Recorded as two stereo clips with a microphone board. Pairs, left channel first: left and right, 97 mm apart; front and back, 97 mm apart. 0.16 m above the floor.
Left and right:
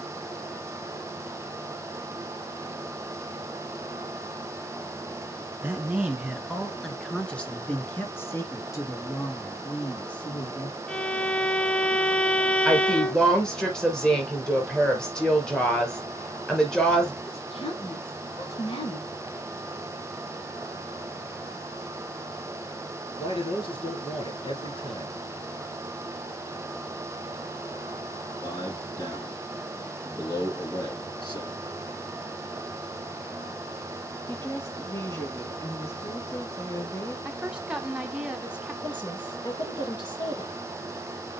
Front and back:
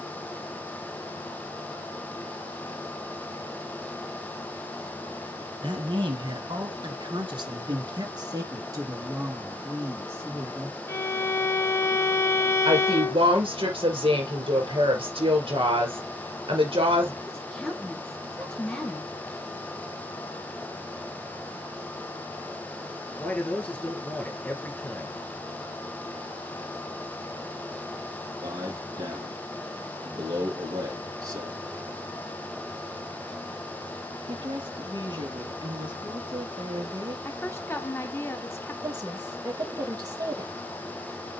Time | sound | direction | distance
5.6 | a man speaking | 160° right | 2.5 m
10.9 | a violin | 25° left | 0.6 m
12.7 | a woman speaking | 170° left | 3.5 m
17.3 | a woman speaking | 80° left | 2.5 m
23.2 | a man speaking | 75° left | 3 m
28.4 | a man speaking | 140° left | 5 m
34.3 | a woman speaking | 150° left | 3.5 m
37.2 | a woman speaking | 20° right | 1.1 m
38.8 | a woman speaking | 130° left | 5 m